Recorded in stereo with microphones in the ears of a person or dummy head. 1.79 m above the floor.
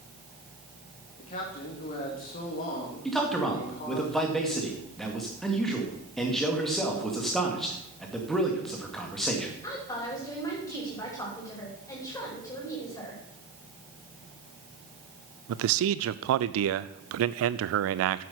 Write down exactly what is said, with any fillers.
The captain, who had so long... He talked around with a vivacity that was unusual, and Jo herself was astonished at the brilliance of her conversation. I thought I was doing my duty by talking to her and trying to amuse her. But the siege of Potidaea put an end to her inaction.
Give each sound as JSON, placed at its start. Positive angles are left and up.
{"t": 1.2, "sound": "a man speaking", "side_deg": 45, "distance_m": 3.0}
{"t": 3.0, "sound": "a man speaking", "side_deg": 5, "distance_m": 2.0}
{"t": 9.6, "sound": "a woman speaking", "side_deg": 20, "distance_m": 5.5}
{"t": 15.5, "sound": "a man speaking", "side_deg": -75, "distance_m": 0.6}